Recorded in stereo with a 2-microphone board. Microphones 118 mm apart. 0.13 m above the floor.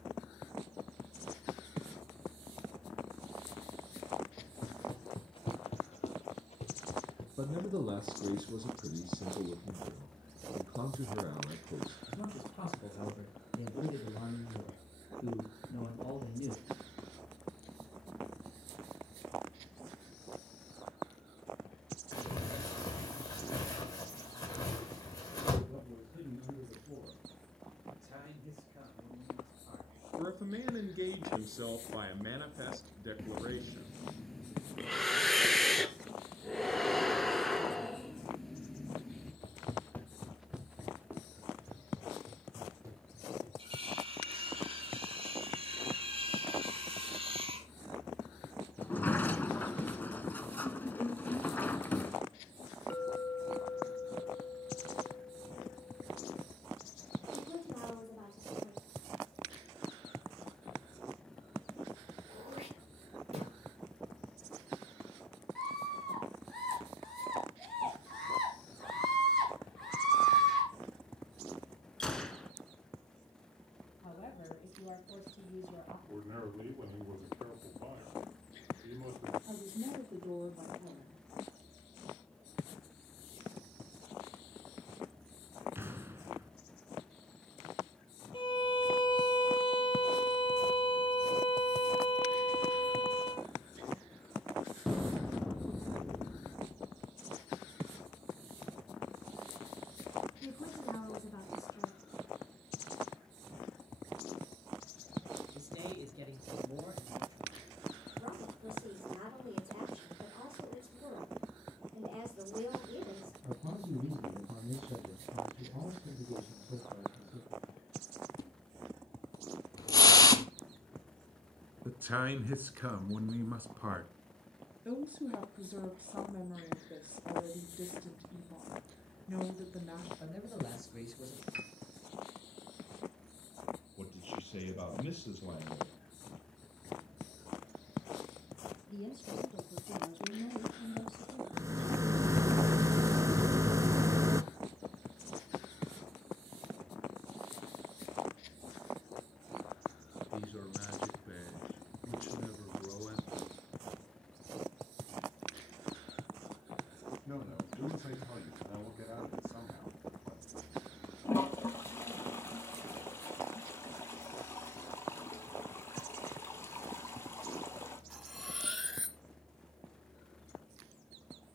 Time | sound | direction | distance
4.4 | footsteps | 30° left (ahead or behind) | 2.5 m
7.4 | a man speaking | 40° right (ahead or behind) | 1.3 m
12.1 | a man speaking | 55° left (ahead or behind) | 2.5 m
22.1 | crumpling | 30° left (ahead or behind) | 3.5 m
25.7 | a man speaking | 25° right (ahead or behind) | 4.5 m
27.9 | a man speaking | 30° right (ahead or behind) | 7 m
30.2 | a man speaking | 30° right (ahead or behind) | 1.3 m
33.2 | breathing | centre (ahead or behind) | 0.6 m
39.4 | footsteps | 55° left (ahead or behind) | 0.8 m
43.6 | cutlery clinking | 55° right (ahead or behind) | 2 m
48.8 | a sliding door | 15° left (ahead or behind) | 0.5 m
52.9 | a clink | 20° left (ahead or behind) | 0.7 m
57.3 | a woman speaking | 5° right (ahead or behind) | 4.5 m
62.3 | throat clearing | 60° right (ahead or behind) | 7 m
65.5 | a scream | 5° left (ahead or behind) | 2.0 m
72.0 | a gunshot | 5° left (ahead or behind) | 1.1 m
74.0 | a woman speaking | 70° left (ahead or behind) | 4.5 m
76.1 | a man speaking | 35° right (ahead or behind) | 9 m
79.5 | a woman speaking | 45° right (ahead or behind) | 8 m
85.8 | an explosion | 20° right (ahead or behind) | 1.0 m
88.3 | a violin | 45° left (ahead or behind) | 1.9 m
94.9 | an explosion | centre (ahead or behind) | 1.4 m
100.4 | a woman speaking | 30° left (ahead or behind) | 1.4 m
105.5 | a man speaking | 35° right (ahead or behind) | 2.5 m
108.2 | a woman speaking | 50° right (ahead or behind) | 9 m
113.4 | a man speaking | 65° right (ahead or behind) | 6 m
118.4 | a splash | 35° left (ahead or behind) | 0.8 m
121.8 | a man speaking | 15° right (ahead or behind) | 1.1 m
124.8 | a woman speaking | 15° right (ahead or behind) | 2 m
130.2 | a man speaking | 5° right (ahead or behind) | 3 m
131.5 | a piano | 10° right (ahead or behind) | 0.9 m
134.0 | a man speaking | 65° left (ahead or behind) | 3.5 m
138.9 | a woman speaking | 40° left (ahead or behind) | 3.5 m
141.5 | a rattle | 25° right (ahead or behind) | 0.5 m
150.3 | a man speaking | 10° left (ahead or behind) | 1.8 m
157.2 | a man speaking | 20° right (ahead or behind) | 5.5 m
161.2 | a toilet flushing | 20° left (ahead or behind) | 0.9 m
168.1 | cutlery clinking | 5° right (ahead or behind) | 0.9 m